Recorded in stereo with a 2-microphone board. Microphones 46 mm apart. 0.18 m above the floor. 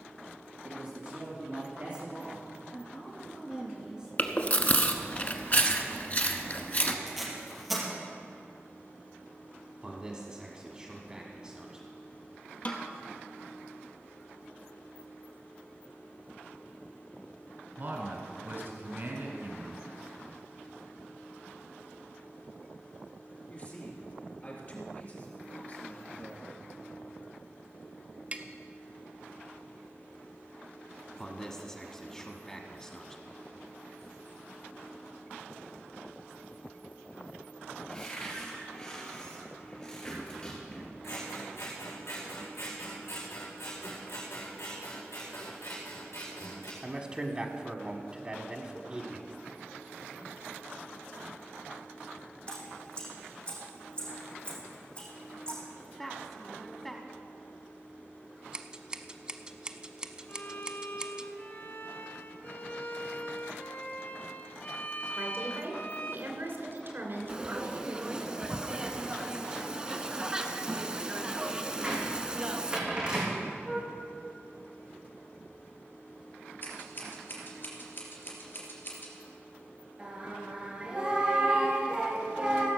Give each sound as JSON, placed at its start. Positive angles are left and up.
{"t": 0.6, "sound": "a man speaking", "side_deg": -35, "distance_m": 3.0}
{"t": 2.7, "sound": "a woman speaking", "side_deg": -15, "distance_m": 4.5}
{"t": 4.2, "sound": "chewing", "side_deg": 40, "distance_m": 1.0}
{"t": 7.1, "sound": "tape being pulled", "side_deg": 0, "distance_m": 3.5}
{"t": 9.8, "sound": "a man speaking", "side_deg": -15, "distance_m": 1.5}
{"t": 12.7, "sound": "a snare drum", "side_deg": 35, "distance_m": 1.4}
{"t": 17.8, "sound": "a man speaking", "side_deg": -50, "distance_m": 1.5}
{"t": 23.5, "sound": "a man speaking", "side_deg": 35, "distance_m": 3.5}
{"t": 28.3, "sound": "tapping", "side_deg": -30, "distance_m": 0.8}
{"t": 31.2, "sound": "a man speaking", "side_deg": 15, "distance_m": 1.1}
{"t": 37.9, "sound": "a cupboard door", "side_deg": 20, "distance_m": 3.0}
{"t": 41.0, "sound": "scissors", "side_deg": 75, "distance_m": 4.0}
{"t": 46.8, "sound": "a man speaking", "side_deg": -20, "distance_m": 1.1}
{"t": 52.5, "sound": "dripping", "side_deg": 25, "distance_m": 4.0}
{"t": 55.8, "sound": "a woman speaking", "side_deg": 5, "distance_m": 1.1}
{"t": 58.5, "sound": "scissors", "side_deg": -20, "distance_m": 0.7}
{"t": 60.3, "sound": "a violin", "side_deg": 45, "distance_m": 0.8}
{"t": 65.2, "sound": "a woman speaking", "side_deg": -50, "distance_m": 3.0}
{"t": 67.3, "sound": "frying", "side_deg": -20, "distance_m": 0.8}
{"t": 71.8, "sound": "a cupboard door", "side_deg": -20, "distance_m": 4.0}
{"t": 73.7, "sound": "a flute", "side_deg": -5, "distance_m": 3.5}
{"t": 76.6, "sound": "scissors", "side_deg": 50, "distance_m": 3.0}
{"t": 80.0, "sound": "singing", "side_deg": -20, "distance_m": 3.0}